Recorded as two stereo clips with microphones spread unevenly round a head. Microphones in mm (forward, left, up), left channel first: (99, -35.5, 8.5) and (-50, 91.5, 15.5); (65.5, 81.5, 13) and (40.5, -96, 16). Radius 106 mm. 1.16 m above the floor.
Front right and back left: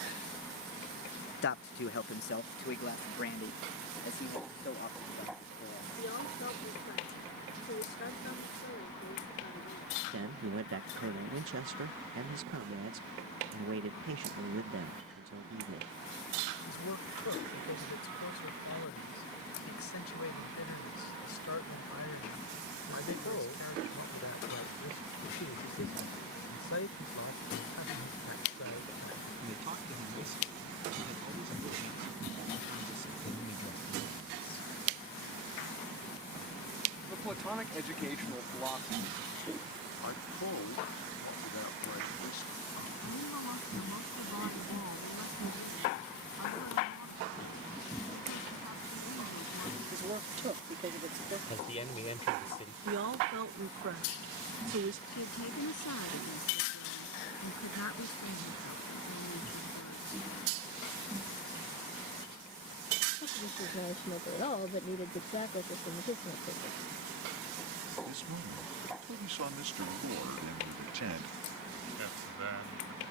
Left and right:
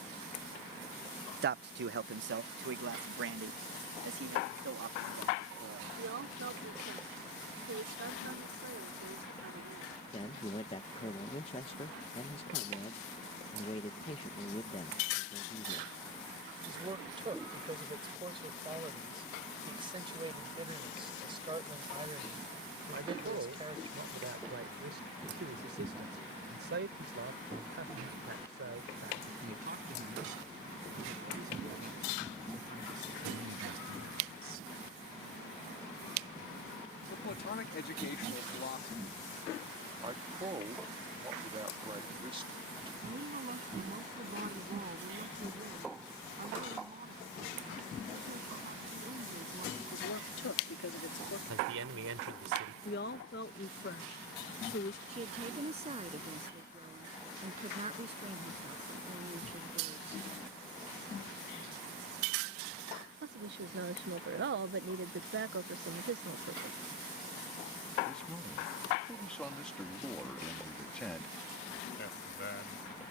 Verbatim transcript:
stopped to help himself to a glass of brandy as he had to fill up the Then he went back to Colonel Winchester and his comrades and waited patiently with them until evening. His work took because of its coarser qualities, the accentuated bitterness, the startling irony, the vigorous character of that right which is system, and saved his life from the passion that crowd back. When they talked to him this, he had always had a chance to find the supreme destiny. The Platonic educational philosophies are full of without right risk. His work took because of its work. As the enemy entered the city, we all felt refreshed. So he had taken a side against the throne and could not restrain himself from reaching words. This was not a smoker at all, but needed the tobacco for some medicinal purposes. This morning, we saw Mister Ward enter the tent. That's bad.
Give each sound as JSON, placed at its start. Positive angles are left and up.
{"t": 1.4, "sound": "a man speaking", "azimuth_deg": -70}
{"t": 6.0, "sound": "a woman speaking", "azimuth_deg": -85}
{"t": 10.1, "sound": "a man speaking", "azimuth_deg": 145}
{"t": 16.7, "sound": "a man speaking", "azimuth_deg": -35}
{"t": 22.9, "sound": "a man speaking", "azimuth_deg": -70}
{"t": 29.4, "sound": "a man speaking", "azimuth_deg": -155}
{"t": 33.2, "sound": "a man speaking", "azimuth_deg": -105}
{"t": 37.1, "sound": "a man speaking", "azimuth_deg": 50}
{"t": 40.0, "sound": "a man speaking", "azimuth_deg": -35}
{"t": 43.0, "sound": "a woman speaking", "azimuth_deg": -55}
{"t": 49.9, "sound": "a man speaking", "azimuth_deg": 85}
{"t": 51.5, "sound": "a man speaking", "azimuth_deg": -105}
{"t": 52.9, "sound": "a woman speaking", "azimuth_deg": 125}
{"t": 55.1, "sound": "a woman speaking", "azimuth_deg": -45}
{"t": 63.2, "sound": "a woman speaking", "azimuth_deg": -100}
{"t": 68.0, "sound": "a man speaking", "azimuth_deg": 170}
{"t": 72.0, "sound": "a man speaking", "azimuth_deg": 130}